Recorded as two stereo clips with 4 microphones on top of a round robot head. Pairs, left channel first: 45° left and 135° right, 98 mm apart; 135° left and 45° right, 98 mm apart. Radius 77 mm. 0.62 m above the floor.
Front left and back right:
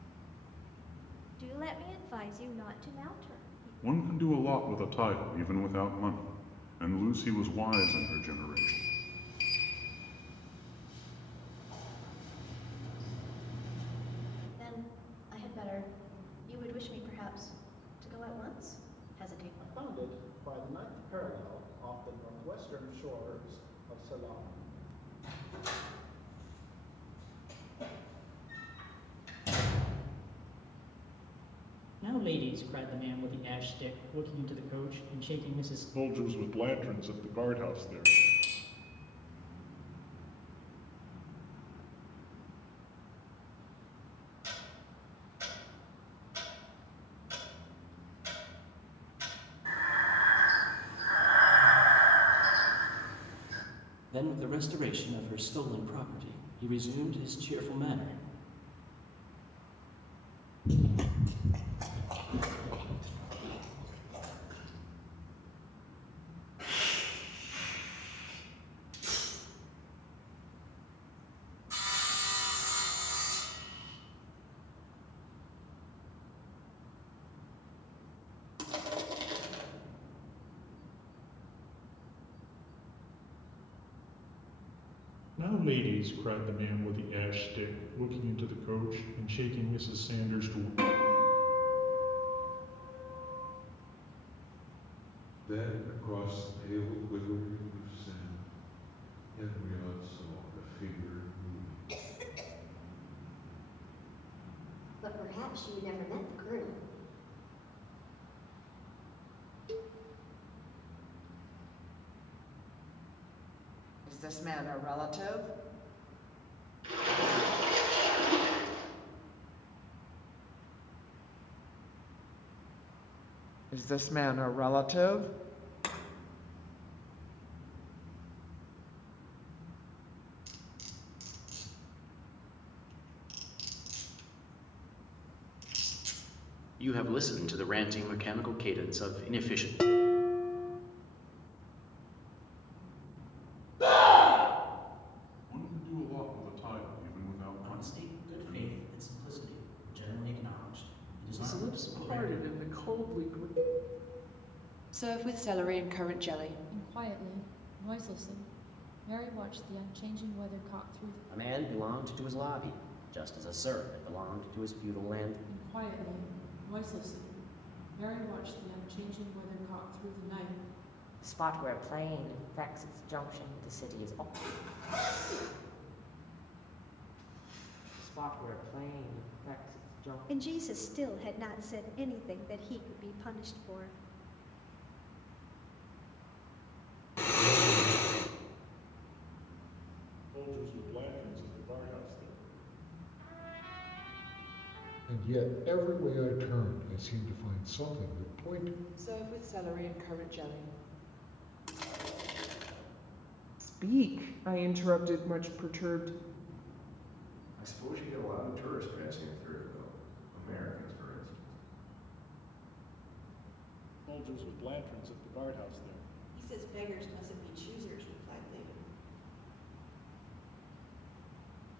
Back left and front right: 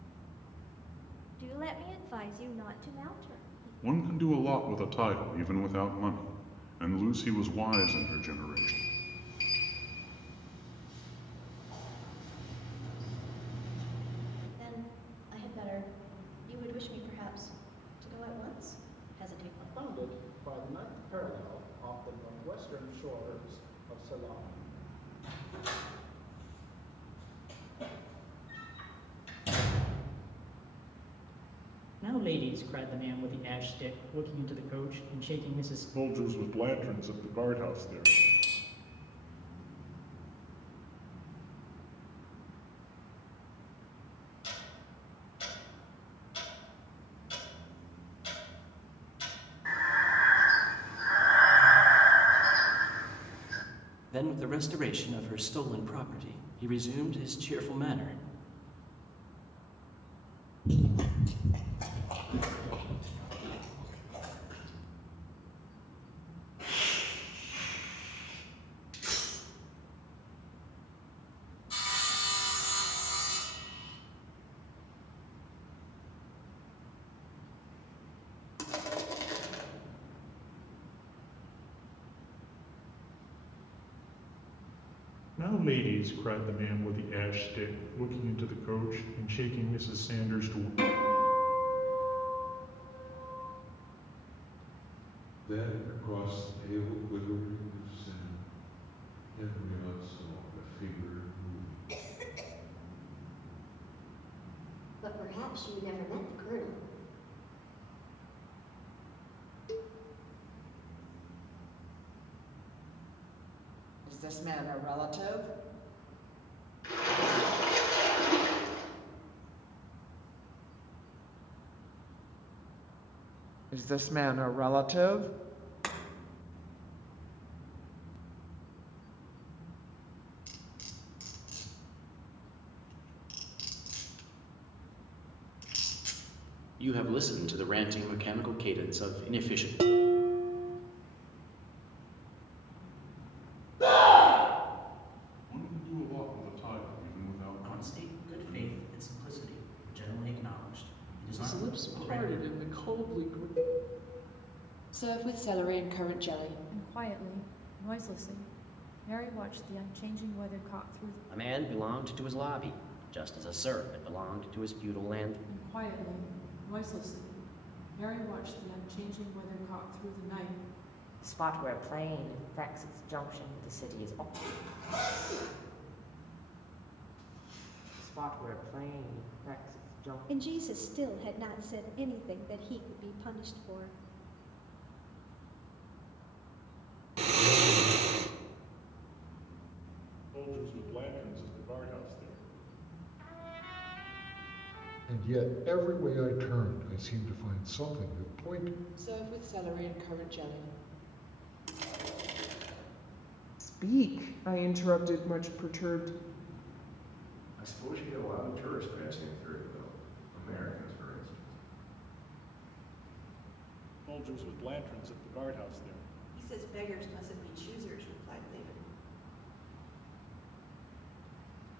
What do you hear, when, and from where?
1.4 s a woman speaking: 110° left, 1.0 m; by 3.7 s 70° right, 1.3 m
3.8 s a man speaking: 55° left, 0.9 m
7.7 s a sliding door: 85° left, 2.5 m
14.6 s a woman speaking: 25° right, 1.8 m
19.6 s a man speaking: 90° right, 1.8 m
25.2 s a dog barking: 105° left, 4 m
32.0 s a man speaking: 110° right, 2 m
36.0 s a man speaking: 65° right, 1.3 m
38.0 s a chime: 80° right, 1.8 m
44.4 s ticking: 165° left, 4 m
49.6 s breathing: 145° right, 2 m
54.1 s a man speaking: 125° right, 1.5 m
60.6 s running footsteps: 25° left, 0.7 m; by 64.8 s 175° left, 5.5 m
66.6 s laughter: 130° left, 4 m
68.9 s a dropped coin: 140° right, 3.5 m
71.7 s sawing: 160° left, 3 m
78.6 s crushing: 170° right, 1.9 m
85.4 s a man speaking: 160° right, 1.8 m
90.8 s a guitar: 160° left, 4.5 m
95.5 s a man speaking: 110° left, 2 m
101.9 s a cough: 85° left, 3.5 m
105.0 s a woman speaking: 90° left, 3 m
109.7 s a cowbell: 165° right, 0.7 m
114.1 s a woman speaking: 55° right, 1.6 m
116.8 s a splash: 170° right, 3.5 m
123.7 s a woman speaking: straight ahead, 0.5 m
125.8 s chopping: 50° left, 1.9 m
130.5 s cutlery clinking: 150° right, 1.8 m
136.8 s a man speaking: 35° right, 1.2 m
139.8 s dishes clattering: 35° right, 0.6 m
143.8 s a scream: 90° left, 5 m
145.5 s a man speaking: 95° left, 5.5 m
147.6 s a man speaking: 155° right, 6 m
151.4 s a woman speaking: 80° right, 1.6 m
153.6 s a cowbell: 160° right, 4 m
154.9 s a woman speaking: 145° left, 1.1 m
156.7 s a woman speaking: 160° right, 1.0 m
161.3 s a man speaking: 120° right, 1.2 m
165.5 s a woman speaking: 175° right, 4.5 m
171.2 s a woman speaking: 85° left, 1.4 m
174.3 s a zipper: 115° left, 4 m
178.0 s a woman speaking: 25° left, 1.3 m
180.3 s a woman speaking: 45° right, 1.0 m
187.2 s snoring: 25° right, 0.7 m
190.3 s a man speaking: 150° right, 3 m
193.2 s a trumpet: 145° right, 3.5 m
195.1 s a man speaking: 55° left, 1.7 m
199.0 s a woman speaking: 70° right, 1.7 m
201.7 s crushing: 40° right, 1.8 m
203.6 s a woman speaking: 175° left, 0.7 m
207.6 s a man speaking: 170° left, 6 m
214.1 s a man speaking: 45° left, 1.2 m
216.3 s a woman speaking: 160° right, 5.5 m